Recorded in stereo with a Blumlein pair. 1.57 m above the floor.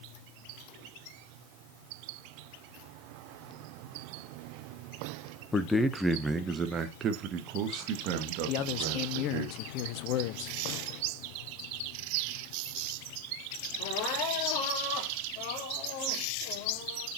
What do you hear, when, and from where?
5.5 s a man speaking: 10° left, 1.2 m; by 9.5 s 50° right, 3 m
8.5 s a man speaking: 40° left, 0.9 m
13.8 s crying: 40° left, 4 m